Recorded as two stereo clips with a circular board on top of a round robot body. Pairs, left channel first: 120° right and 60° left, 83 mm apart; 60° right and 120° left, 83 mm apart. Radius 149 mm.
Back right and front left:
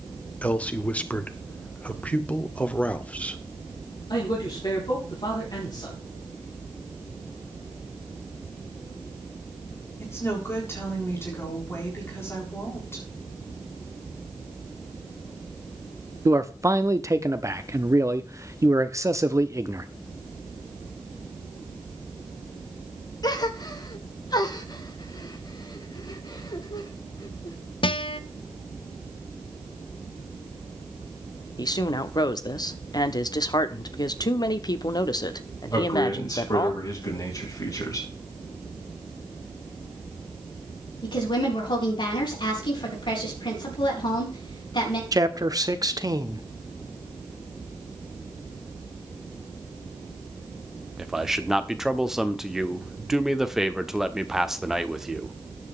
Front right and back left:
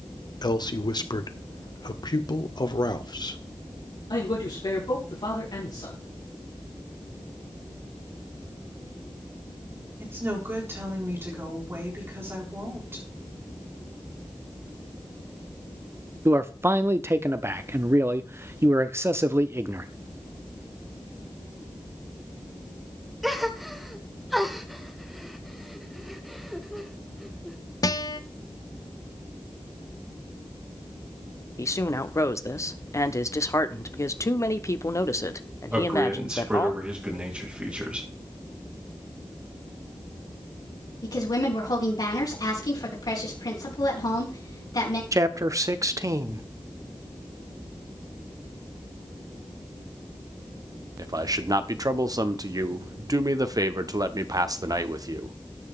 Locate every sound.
0.4 s a man speaking: 50° right, 1.6 m
4.1 s a man speaking: 90° right, 4.5 m
10.0 s a woman speaking: straight behind, 6.5 m
16.2 s a man speaking: 80° left, 0.9 m
23.2 s a gasp: 150° right, 1.6 m
27.8 s a guitar: 105° right, 0.7 m
31.6 s a woman speaking: 105° right, 1.1 m
35.7 s a man speaking: 165° right, 4.5 m
41.0 s a woman speaking: 100° right, 5 m
45.1 s a man speaking: 85° left, 1.3 m
51.0 s a man speaking: 145° left, 1.3 m